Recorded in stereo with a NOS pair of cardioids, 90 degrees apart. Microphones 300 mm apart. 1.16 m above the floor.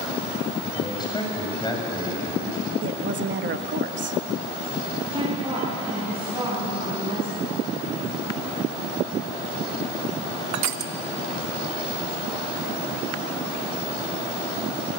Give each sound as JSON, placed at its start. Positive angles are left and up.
{"t": 0.8, "sound": "a man speaking", "azimuth_deg": 15, "distance_m": 6.5}
{"t": 2.8, "sound": "a woman speaking", "azimuth_deg": -40, "distance_m": 1.3}
{"t": 5.1, "sound": "a woman speaking", "azimuth_deg": -10, "distance_m": 9.0}
{"t": 10.5, "sound": "crushing", "azimuth_deg": -65, "distance_m": 1.1}